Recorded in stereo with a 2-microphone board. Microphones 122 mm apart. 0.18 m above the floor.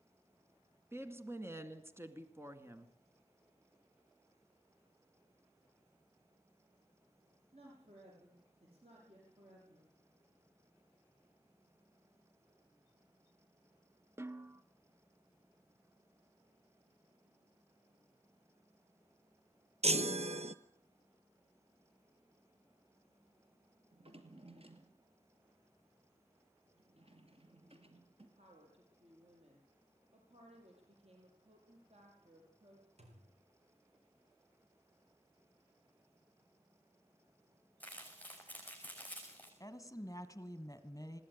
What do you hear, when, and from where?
0.9 s a woman speaking: 20° right (ahead or behind), 2 m
7.5 s a man speaking: 55° right (ahead or behind), 6.5 m
14.2 s a snare drum: 20° right (ahead or behind), 0.7 m
19.8 s a chime: 60° right (ahead or behind), 0.9 m
23.9 s a drawer: 55° right (ahead or behind), 2.5 m
28.4 s a woman speaking: 60° right (ahead or behind), 5.5 m
33.0 s a thud: 65° right (ahead or behind), 5 m
37.8 s crumpling: 15° left (ahead or behind), 6 m
39.6 s a woman speaking: 30° left (ahead or behind), 1.5 m